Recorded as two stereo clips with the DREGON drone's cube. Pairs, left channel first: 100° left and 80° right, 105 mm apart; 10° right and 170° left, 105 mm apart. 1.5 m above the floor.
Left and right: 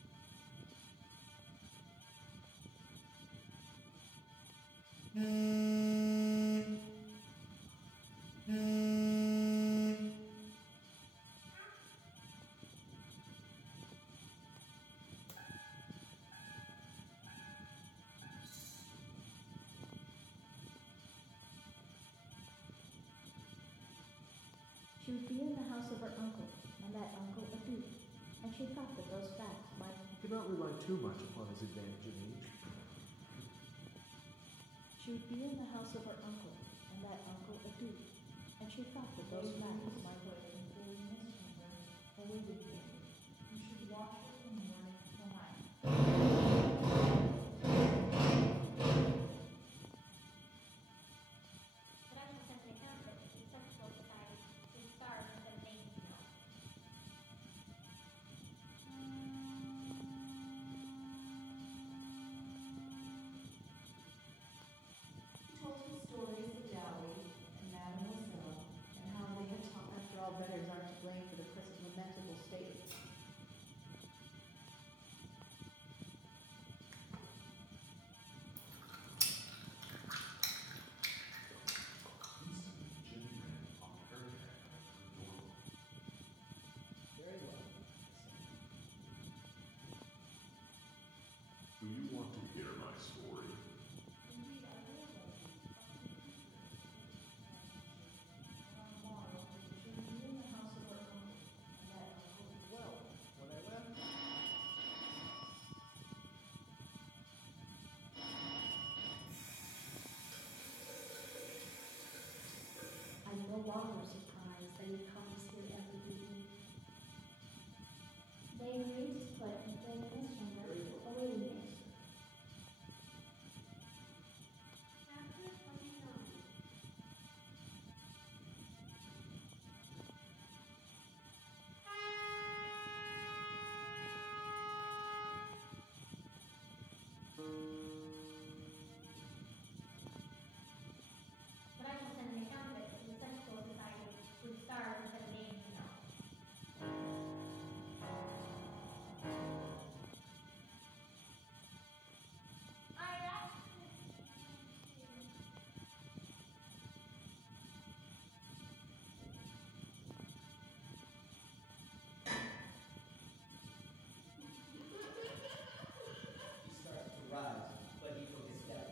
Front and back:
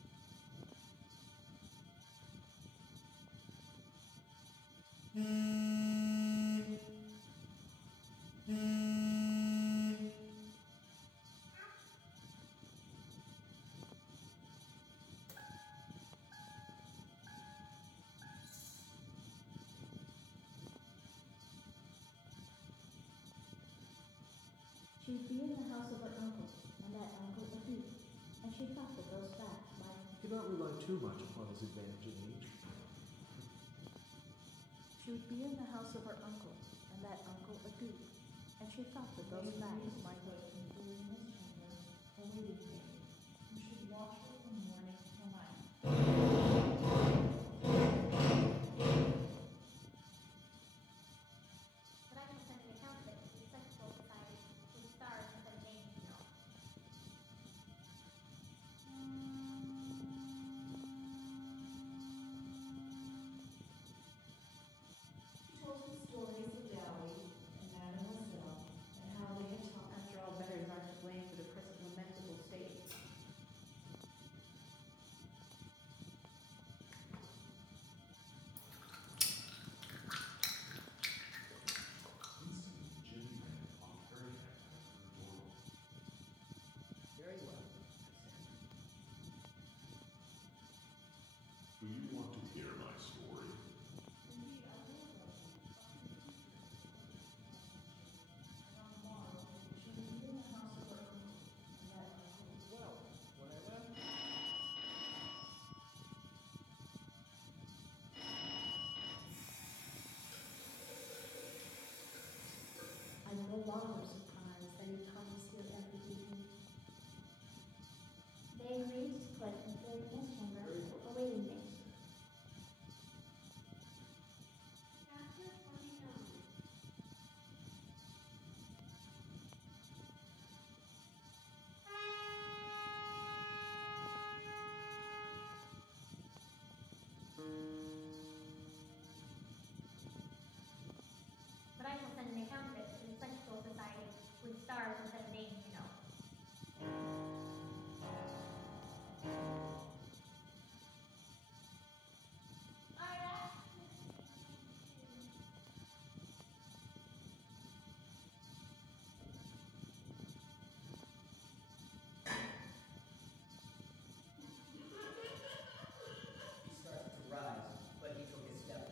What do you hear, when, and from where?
5.1 s a phone buzzing: 25° left, 1.4 m
11.5 s a child speaking: 25° right, 3.5 m
15.3 s a chime: 110° left, 0.8 m
18.4 s a rattle: 170° right, 2 m
25.0 s a woman speaking: 10° left, 0.6 m
30.1 s a man speaking: 150° left, 0.7 m
32.4 s a splash: 30° right, 2 m
35.0 s a woman speaking: 105° left, 0.6 m
39.2 s a woman speaking: 145° left, 1.7 m
45.8 s a drill: 40° right, 2.0 m
52.1 s a woman speaking: 120° left, 1.0 m
58.8 s a flute: 130° left, 1.1 m
65.5 s a woman speaking: 20° right, 3 m
69.9 s a woman speaking: 55° left, 0.7 m
72.8 s a thud: 135° left, 2.5 m
76.9 s a splash: 60° right, 0.6 m
78.6 s chewing: 105° right, 0.9 m
82.4 s a man speaking: 170° left, 1.8 m
87.2 s a man speaking: 95° left, 0.8 m
91.8 s a man speaking: 150° left, 1.1 m
94.3 s a woman speaking: 25° right, 1.0 m
99.8 s a woman speaking: 35° right, 3.5 m
102.6 s a man speaking: 140° left, 0.7 m
103.9 s a phone ringing: 80° left, 1.0 m
109.3 s a running tap: 40° right, 2.5 m
113.2 s a woman speaking: 50° right, 1.1 m
118.5 s a woman speaking: 110° right, 1.5 m
120.6 s a man speaking: 70° right, 1.6 m
125.1 s a woman speaking: 160° left, 1.7 m
131.8 s a trumpet: 155° right, 1.7 m
137.4 s a guitar: 135° right, 0.6 m
141.8 s a woman speaking: 100° left, 2.5 m
146.8 s a piano: 175° left, 1.1 m
153.0 s a child speaking: 5° left, 1.0 m
159.2 s knocking: 75° right, 1.8 m
164.4 s laughter: 45° right, 2 m
166.6 s a man speaking: 110° left, 2.5 m